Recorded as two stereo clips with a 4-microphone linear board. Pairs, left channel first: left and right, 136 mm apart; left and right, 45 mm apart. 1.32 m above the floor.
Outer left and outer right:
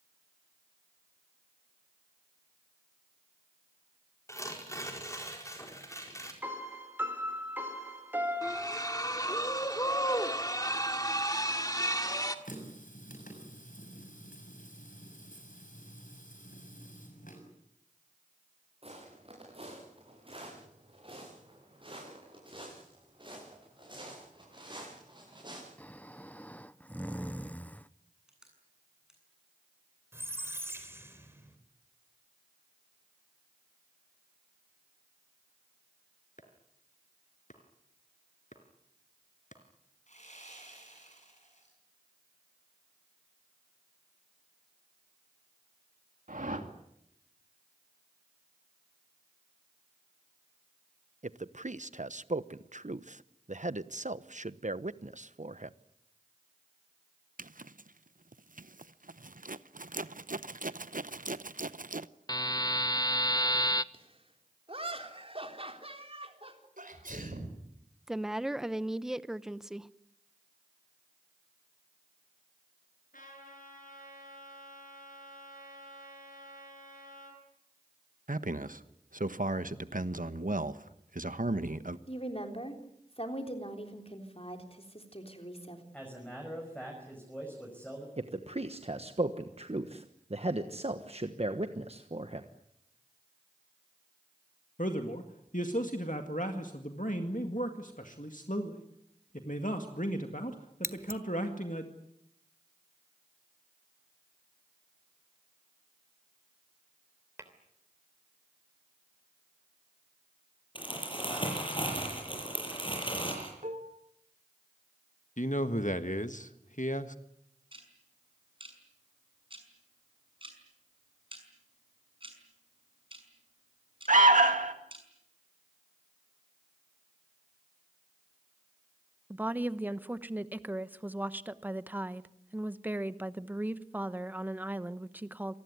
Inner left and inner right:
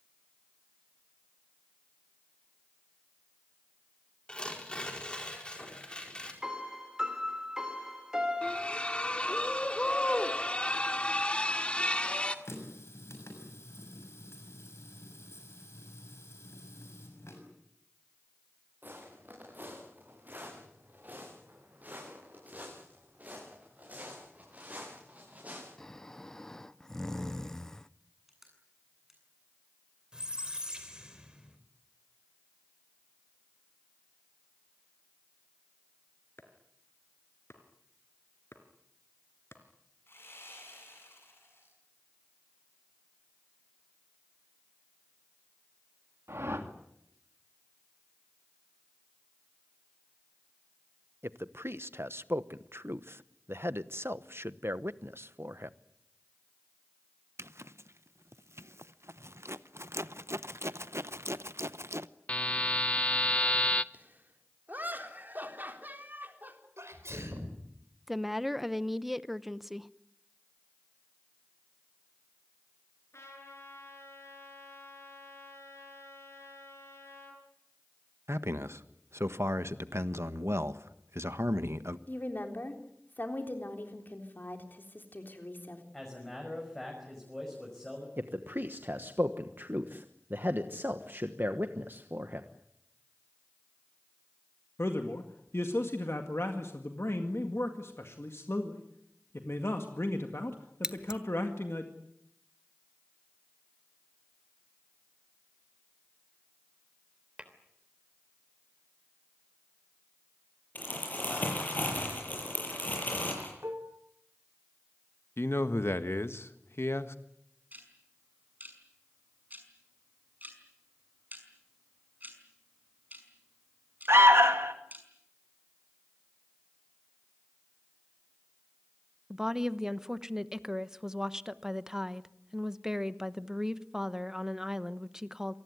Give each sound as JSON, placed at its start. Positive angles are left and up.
{"t": 4.3, "sound": "tearing paper", "side_deg": 20, "distance_m": 4.5}
{"t": 6.4, "sound": "a piano", "side_deg": -15, "distance_m": 3.5}
{"t": 8.4, "sound": "a splash", "side_deg": 25, "distance_m": 1.8}
{"t": 12.4, "sound": "a running tap", "side_deg": 80, "distance_m": 6.5}
{"t": 18.8, "sound": "footsteps", "side_deg": -45, "distance_m": 8.0}
{"t": 25.8, "sound": "snoring", "side_deg": 10, "distance_m": 0.7}
{"t": 28.3, "sound": "crushing", "side_deg": -5, "distance_m": 8.0}
{"t": 30.1, "sound": "a squeak", "side_deg": -15, "distance_m": 3.5}
{"t": 36.4, "sound": "chopping", "side_deg": 65, "distance_m": 3.5}
{"t": 40.1, "sound": "sawing", "side_deg": 60, "distance_m": 9.0}
{"t": 46.3, "sound": "a whoosh", "side_deg": -75, "distance_m": 2.5}
{"t": 51.2, "sound": "a man speaking", "side_deg": -60, "distance_m": 1.0}
{"t": 57.4, "sound": "a zipper", "side_deg": -80, "distance_m": 0.8}
{"t": 62.3, "sound": "a buzzer", "side_deg": 30, "distance_m": 0.6}
{"t": 63.9, "sound": "laughter", "side_deg": -45, "distance_m": 4.0}
{"t": 66.8, "sound": "a sneeze", "side_deg": -80, "distance_m": 5.5}
{"t": 68.1, "sound": "a woman speaking", "side_deg": -5, "distance_m": 0.8}
{"t": 73.1, "sound": "a trumpet", "side_deg": 80, "distance_m": 8.5}
{"t": 78.3, "sound": "a man speaking", "side_deg": -80, "distance_m": 1.3}
{"t": 82.1, "sound": "a woman speaking", "side_deg": 45, "distance_m": 4.0}
{"t": 85.9, "sound": "a man speaking", "side_deg": 10, "distance_m": 6.0}
{"t": 88.2, "sound": "a man speaking", "side_deg": -50, "distance_m": 1.2}
{"t": 94.8, "sound": "a man speaking", "side_deg": 70, "distance_m": 2.0}
{"t": 100.8, "sound": "scissors", "side_deg": -20, "distance_m": 1.2}
{"t": 107.4, "sound": "tapping", "side_deg": -20, "distance_m": 3.0}
{"t": 110.8, "sound": "crumpling", "side_deg": 40, "distance_m": 7.0}
{"t": 113.6, "sound": "dishes clattering", "side_deg": -60, "distance_m": 2.5}
{"t": 115.4, "sound": "a man speaking", "side_deg": 65, "distance_m": 1.3}
{"t": 117.7, "sound": "ticking", "side_deg": -40, "distance_m": 5.0}
{"t": 124.1, "sound": "an alarm", "side_deg": -70, "distance_m": 2.0}
{"t": 129.3, "sound": "a woman speaking", "side_deg": -15, "distance_m": 1.0}